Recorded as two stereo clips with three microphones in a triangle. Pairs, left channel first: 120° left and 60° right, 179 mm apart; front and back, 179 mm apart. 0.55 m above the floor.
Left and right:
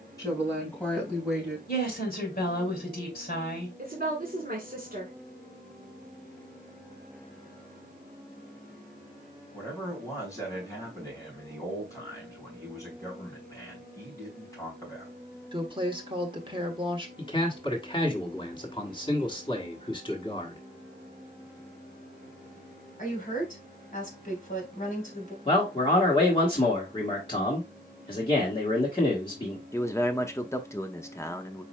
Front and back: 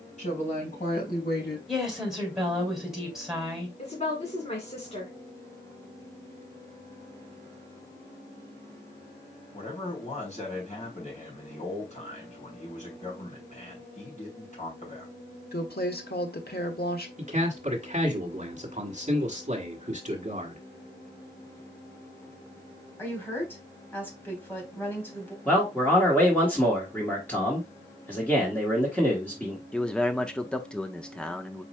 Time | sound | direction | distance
0.2 | a woman speaking | 50° left | 3.5 m
1.7 | a woman speaking | 95° left | 2.5 m
3.8 | a woman speaking | 45° right | 1.8 m
9.5 | a man speaking | 50° left | 4 m
15.5 | a woman speaking | 5° right | 1.1 m
17.2 | a man speaking | 170° left | 1.4 m
23.0 | a woman speaking | 80° left | 3 m
25.4 | a man speaking | 75° left | 1.5 m
29.7 | a man speaking | 75° left | 0.7 m